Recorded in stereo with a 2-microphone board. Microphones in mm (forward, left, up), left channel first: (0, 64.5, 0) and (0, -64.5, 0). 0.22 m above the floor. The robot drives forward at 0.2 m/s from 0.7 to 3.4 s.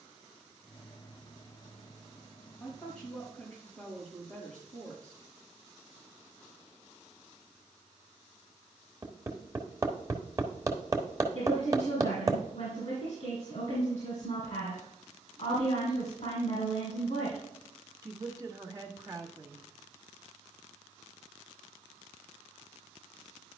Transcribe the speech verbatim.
I thought you up-country fellows were better sports. It looked into a garden, whence a wicket gate opened into a small paddock. All beyond was fine meadowland and wood. She lifted her head proudly.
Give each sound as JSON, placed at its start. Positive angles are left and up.
{"t": 2.6, "sound": "a woman speaking", "side_deg": 10, "distance_m": 4.0}
{"t": 9.0, "sound": "hammering", "side_deg": -25, "distance_m": 1.1}
{"t": 11.3, "sound": "a woman speaking", "side_deg": 55, "distance_m": 3.0}
{"t": 18.0, "sound": "a woman speaking", "side_deg": -30, "distance_m": 1.4}